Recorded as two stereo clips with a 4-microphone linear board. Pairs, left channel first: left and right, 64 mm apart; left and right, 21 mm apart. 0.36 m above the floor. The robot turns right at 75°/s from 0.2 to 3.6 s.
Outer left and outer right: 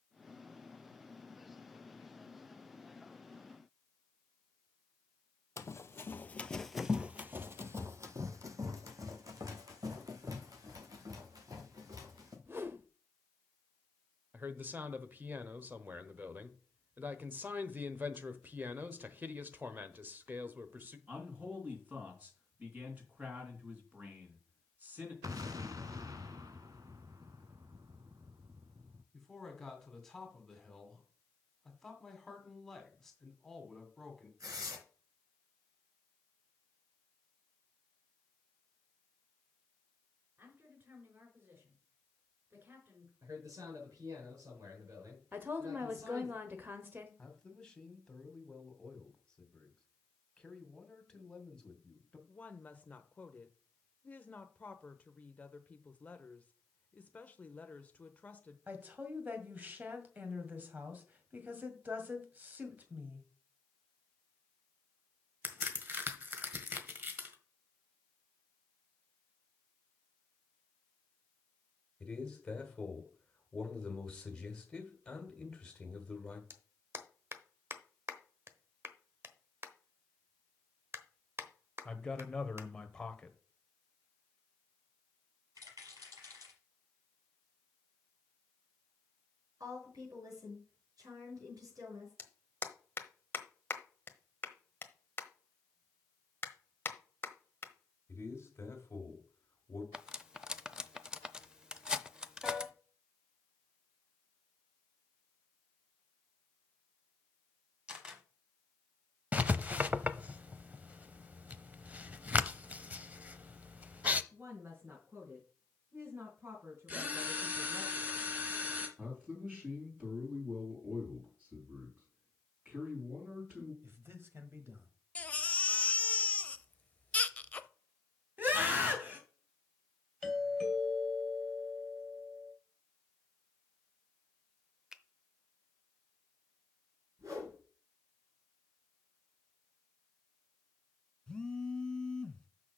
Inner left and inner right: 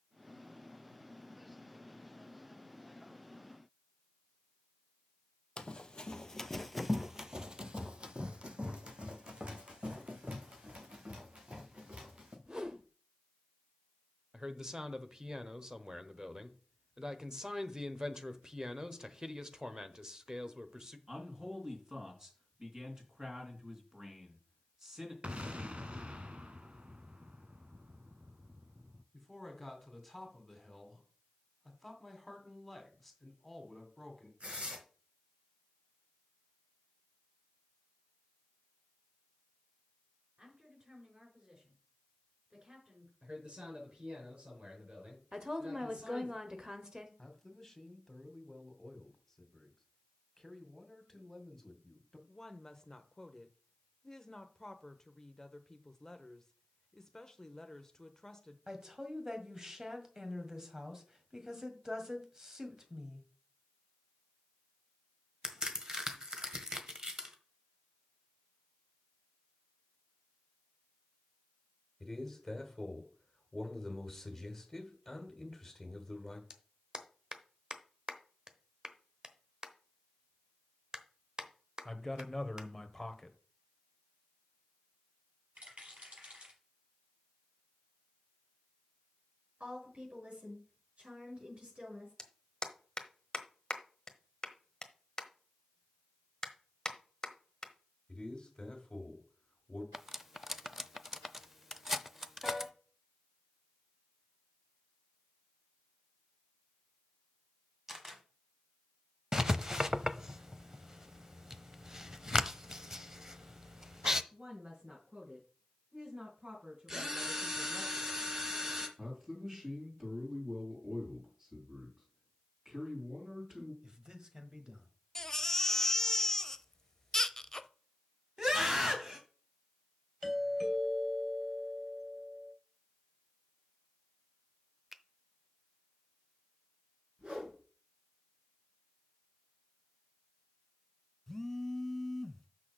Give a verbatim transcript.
I heard the sound of a piano somewhere in the building, and I consigned the inventor of pianos to hideous torment as scales were pursued. Unholy thoughts began to crowd into his brain. Sin- Before I got to the top of the hill, I thought my heart and legs and all would have broken. After determining our position, the captain... I heard the sound of a piano somewhere in the building. I told him I was going on to Constant... Have the machine thoroughly well oiled, said Briggs. Carry one or two lemons with you. One must not quote it. It is not proper to read other people's letters, especially letters to a trusted... I tell you that you shan't enter this house because it doesn't suit me. It is, therefore, one of the most suggestive and interesting of the right... I've got another in my pocket. All the people listen, charmed into stillness. It is, therefore, what... One must not quote it. It is not proper to read other people's letters. Have the machine thoroughly well oiled, said Briggs. Carry one or two... If this can be done.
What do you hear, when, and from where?
5.6 s running footsteps: 55° left (ahead or behind), 0.8 m; by 12.3 s 80° right, 3 m
12.4 s a whoosh: 40° right (ahead or behind), 0.6 m
14.3 s a man speaking: 30° right (ahead or behind), 1.0 m
21.1 s a man speaking: 30° right (ahead or behind), 3 m
25.2 s an explosion: 85° right, 0.8 m
29.1 s a man speaking: 5° left (ahead or behind), 2 m
34.4 s tearing paper: 80° right, 4.5 m
40.4 s a man speaking: 40° right (ahead or behind), 5 m
43.2 s a man speaking: 65° right (ahead or behind), 4.5 m
45.3 s a woman speaking: 35° right (ahead or behind), 1.2 m
47.2 s a man speaking: 15° left (ahead or behind), 2 m
52.3 s a woman speaking: 25° left (ahead or behind), 0.9 m
58.7 s a woman speaking: 30° right (ahead or behind), 2.0 m
65.4 s a crack: 35° right (ahead or behind), 1.4 m
72.0 s a man speaking: 10° left (ahead or behind), 2 m
76.5 s a clap: 40° right (ahead or behind), 1.0 m
81.8 s a man speaking: 15° left (ahead or behind), 1.3 m
85.6 s a rattle: 80° right, 6 m
89.6 s a woman speaking: 75° right (ahead or behind), 5.5 m
92.2 s a clap: 35° left (ahead or behind), 1.1 m
98.1 s a man speaking: 45° left (ahead or behind), 2 m
99.9 s cutlery clinking: 15° right (ahead or behind), 0.5 m
102.4 s a piano: 10° right (ahead or behind), 2 m
107.9 s a camera shutter: 15° right (ahead or behind), 1.7 m
109.3 s writing: 25° right (ahead or behind), 0.6 m
114.3 s a woman speaking: 40° right (ahead or behind), 3 m
116.9 s a drill: 25° right (ahead or behind), 1.8 m
119.0 s a man speaking: 25° right (ahead or behind), 3.5 m
123.8 s a man speaking: 40° right (ahead or behind), 1.5 m
125.2 s a baby crying: 25° left (ahead or behind), 0.5 m
128.4 s a scream: 30° right (ahead or behind), 2.5 m
130.2 s a doorbell: 5° left (ahead or behind), 2.5 m
134.9 s a finger snap: 10° right (ahead or behind), 0.7 m
137.2 s a whoosh: 60° right (ahead or behind), 3.5 m
141.3 s a phone buzzing: 15° left (ahead or behind), 0.7 m